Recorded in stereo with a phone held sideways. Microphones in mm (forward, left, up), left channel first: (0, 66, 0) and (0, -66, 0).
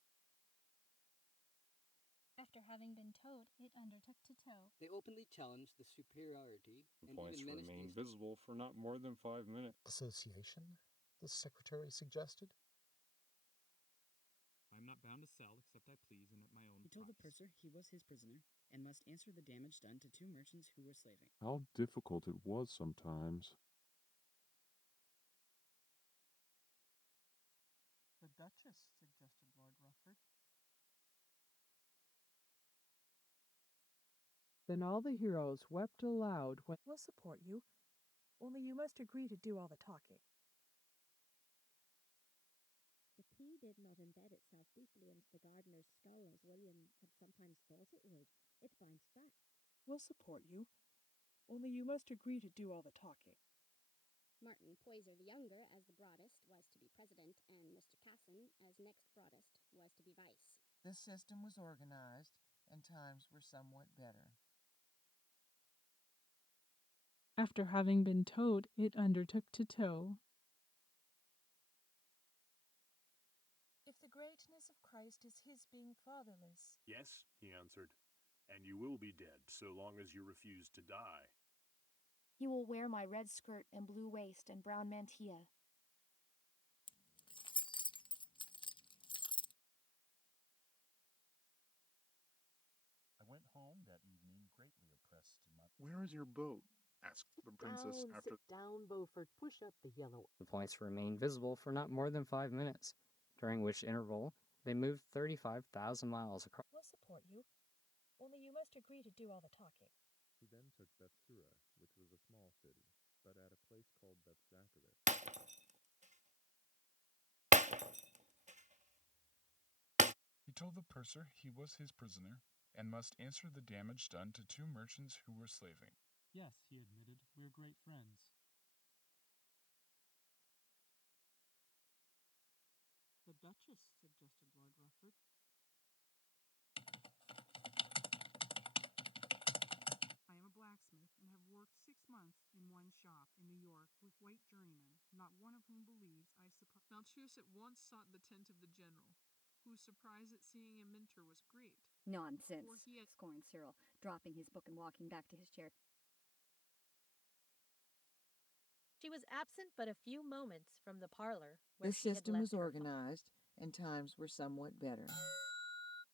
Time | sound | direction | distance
2.4 | a woman speaking | 55° left (ahead or behind) | ?
4.8 | a man speaking | 65° left (ahead or behind) | ?
7.0 | a man speaking | 55° right (ahead or behind) | ?
9.8 | a man speaking | 35° left (ahead or behind) | ?
14.7 | a man speaking | 85° left | ?
16.8 | a man speaking | 75° left (ahead or behind) | ?
21.4 | a man speaking | 35° left (ahead or behind) | ?
28.2 | a woman speaking | 30° left (ahead or behind) | ?
34.7 | a woman speaking | 30° left (ahead or behind) | ?
36.9 | a woman speaking | 25° right (ahead or behind) | ?
43.2 | a woman speaking | 90° left | ?
49.9 | a woman speaking | 70° left (ahead or behind) | ?
54.4 | a woman speaking | 40° left (ahead or behind) | ?
60.8 | a woman speaking | 35° left (ahead or behind) | ?
67.4 | a woman speaking | 45° left (ahead or behind) | ?
73.9 | a woman speaking | 35° left (ahead or behind) | ?
76.9 | a man speaking | 20° right (ahead or behind) | ?
82.4 | a woman speaking | 70° left (ahead or behind) | ?
86.9 | keys jangling | 40° left (ahead or behind) | ?
93.2 | a man speaking | 40° right (ahead or behind) | ?
95.8 | a man speaking | 10° right (ahead or behind) | ?
97.4 | a woman speaking | 35° left (ahead or behind) | ?
100.4 | a man speaking | 30° left (ahead or behind) | ?
106.7 | a woman speaking | 55° left (ahead or behind) | ?
110.4 | a man speaking | 35° left (ahead or behind) | ?
115.1 | breaking glass | 75° right (ahead or behind) | ?
120.5 | a man speaking | 10° right (ahead or behind) | ?
126.3 | a man speaking | 45° left (ahead or behind) | ?
133.3 | a woman speaking | 50° left (ahead or behind) | ?
136.8 | writing | 50° left (ahead or behind) | ?
140.3 | a woman speaking | 20° left (ahead or behind) | ?
146.9 | a woman speaking | 5° left (ahead or behind) | ?
152.1 | a woman speaking | 10° right (ahead or behind) | ?
159.0 | a woman speaking | 5° left (ahead or behind) | ?
161.8 | a woman speaking | 45° left (ahead or behind) | ?
165.1 | a bell | 30° left (ahead or behind) | ?